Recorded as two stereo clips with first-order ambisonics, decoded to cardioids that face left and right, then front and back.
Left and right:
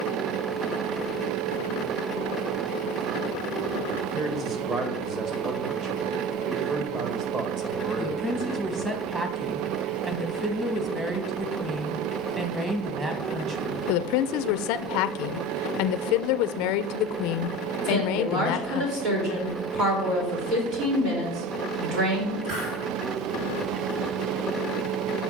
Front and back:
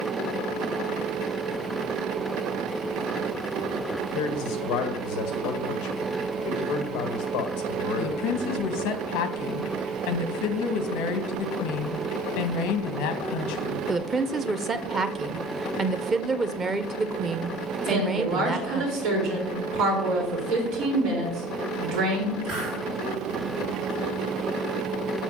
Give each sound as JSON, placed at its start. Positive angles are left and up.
{"t": 4.1, "sound": "a man speaking", "azimuth_deg": -35, "distance_m": 1.6}
{"t": 8.0, "sound": "a woman speaking", "azimuth_deg": -20, "distance_m": 1.5}
{"t": 13.9, "sound": "a woman speaking", "azimuth_deg": 110, "distance_m": 0.5}
{"t": 17.8, "sound": "a woman speaking", "azimuth_deg": -145, "distance_m": 4.0}
{"t": 22.4, "sound": "a hiss", "azimuth_deg": -130, "distance_m": 4.5}